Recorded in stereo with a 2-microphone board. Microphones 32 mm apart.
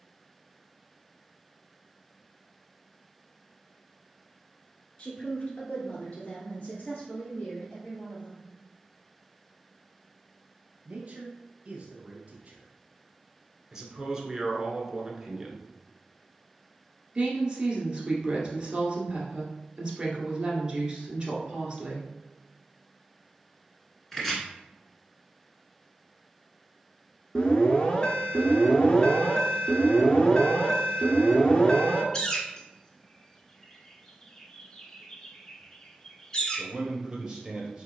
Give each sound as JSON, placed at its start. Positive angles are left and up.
{"t": 5.0, "sound": "a woman speaking", "side_deg": 30, "distance_m": 1.5}
{"t": 10.8, "sound": "a man speaking", "side_deg": -30, "distance_m": 1.2}
{"t": 13.7, "sound": "a man speaking", "side_deg": -15, "distance_m": 1.1}
{"t": 17.1, "sound": "a woman speaking", "side_deg": -20, "distance_m": 1.5}
{"t": 24.1, "sound": "chopping", "side_deg": 10, "distance_m": 1.3}
{"t": 27.4, "sound": "an alarm", "side_deg": 30, "distance_m": 0.8}
{"t": 32.1, "sound": "a bird", "side_deg": 25, "distance_m": 0.8}
{"t": 36.6, "sound": "a man speaking", "side_deg": -15, "distance_m": 1.9}